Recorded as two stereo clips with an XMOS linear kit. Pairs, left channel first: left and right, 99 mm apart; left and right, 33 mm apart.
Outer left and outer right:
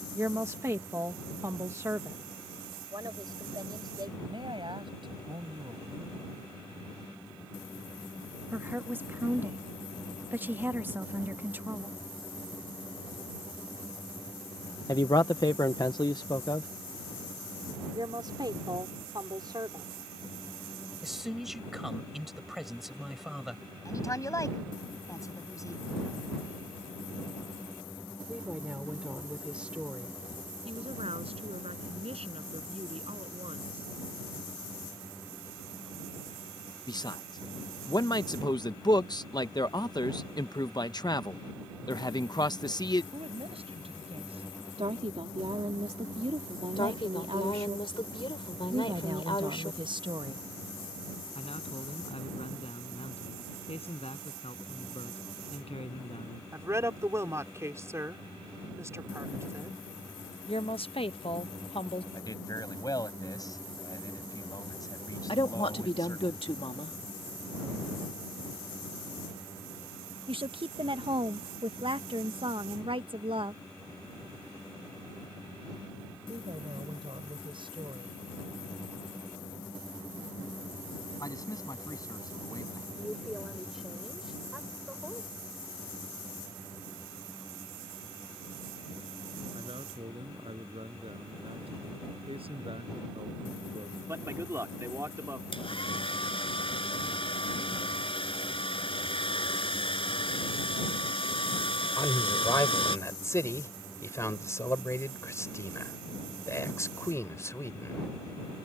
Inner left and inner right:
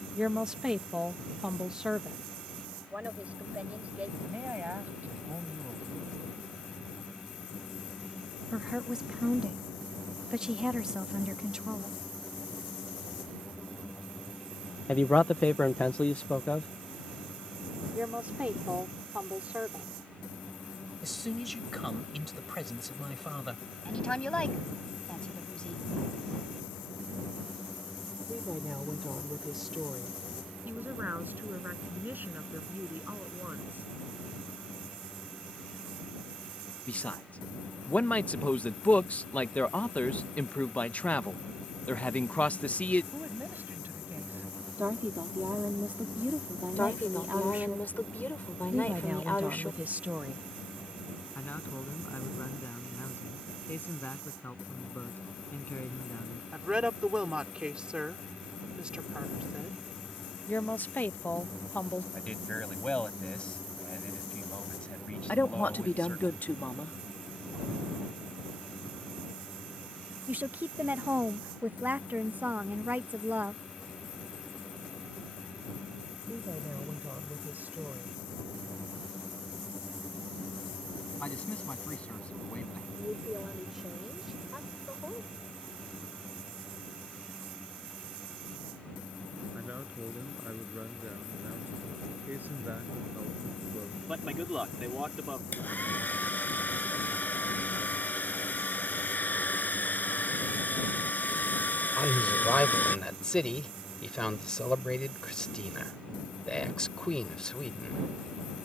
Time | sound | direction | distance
0.1 | a woman speaking | 30° right (ahead or behind) | ?
2.9 | a woman speaking | 45° right (ahead or behind) | ?
4.2 | a man speaking | 55° right (ahead or behind) | ?
8.5 | a woman speaking | 20° right (ahead or behind) | ?
14.9 | a man speaking | 45° left (ahead or behind) | ?
17.9 | a woman speaking | 45° right (ahead or behind) | ?
21.0 | a man speaking | 5° right (ahead or behind) | ?
23.9 | a woman speaking | 35° left (ahead or behind) | ?
28.3 | a woman speaking | 10° right (ahead or behind) | ?
30.6 | a woman speaking | 85° right | ?
36.9 | a man speaking | 45° left (ahead or behind) | ?
43.1 | a woman speaking | 75° right (ahead or behind) | ?
44.8 | a woman speaking | 85° right | ?
46.8 | a woman speaking | 60° left (ahead or behind) | ?
48.7 | a woman speaking | 55° right (ahead or behind) | ?
51.4 | a man speaking | 85° left | ?
56.5 | a woman speaking | 30° right (ahead or behind) | ?
60.5 | a woman speaking | 70° left (ahead or behind) | ?
62.1 | a man speaking | 40° left (ahead or behind) | ?
65.3 | a woman speaking | 65° left (ahead or behind) | ?
70.3 | a woman speaking | 60° right (ahead or behind) | ?
76.3 | a woman speaking | 60° right (ahead or behind) | ?
81.2 | a man speaking | 35° left (ahead or behind) | ?
83.0 | a woman speaking | 5° right (ahead or behind) | ?
89.5 | a man speaking | 70° right (ahead or behind) | ?
94.1 | a man speaking | 30° right (ahead or behind) | ?
95.5 | a hair dryer | 65° left (ahead or behind) | ?
102.0 | a man speaking | 30° left (ahead or behind) | ?